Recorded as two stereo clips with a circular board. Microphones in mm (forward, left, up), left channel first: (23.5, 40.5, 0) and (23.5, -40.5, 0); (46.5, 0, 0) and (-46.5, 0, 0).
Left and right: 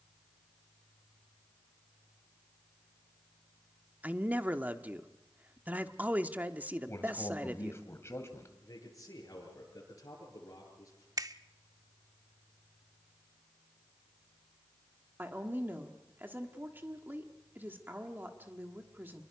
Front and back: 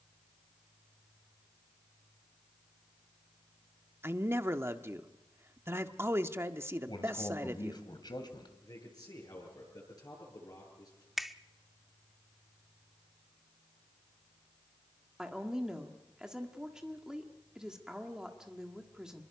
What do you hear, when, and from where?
4.0 s a man speaking: 140° right, 0.8 m
6.9 s a man speaking: 35° left, 3 m
8.6 s a man speaking: 45° left, 10 m
11.2 s a finger snap: 90° right, 0.6 m
15.2 s a woman speaking: 105° right, 1.4 m